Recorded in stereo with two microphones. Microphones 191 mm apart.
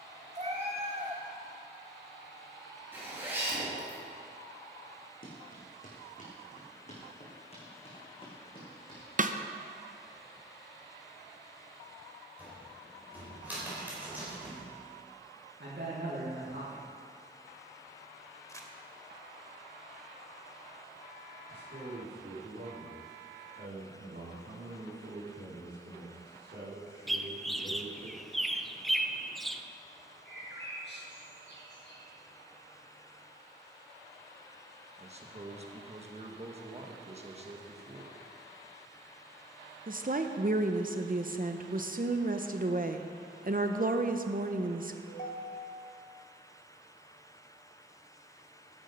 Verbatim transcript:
I've got another in my pocket. Story for one. Um, hang on, I'm going to record this thing. So, I suppose because we're both alike, as I said before. The slight weariness of the ascent was soon rested away, and our glorious morning in the sky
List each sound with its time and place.
0.3 s a cat meowing: 35° right (ahead or behind), 2 m
2.9 s a zipper: 10° right (ahead or behind), 3.5 m
5.2 s running footsteps: 50° left (ahead or behind), 4.5 m; by 9.0 s 20° left (ahead or behind), 5 m
9.2 s a snare drum: 40° right (ahead or behind), 0.7 m
12.4 s a cupboard door: 10° right (ahead or behind), 5 m
15.6 s a man speaking: 65° right (ahead or behind), 2 m
18.5 s crumpling: 15° left (ahead or behind), 1.4 m
21.5 s a man speaking: 65° right (ahead or behind), 5 m
27.1 s a bird: centre (ahead or behind), 0.6 m
30.2 s a bird: 70° left (ahead or behind), 5.5 m
35.0 s a man speaking: 35° right (ahead or behind), 1.5 m
39.9 s a woman speaking: 45° right (ahead or behind), 0.8 m
45.1 s a ringtone: 45° left (ahead or behind), 1.4 m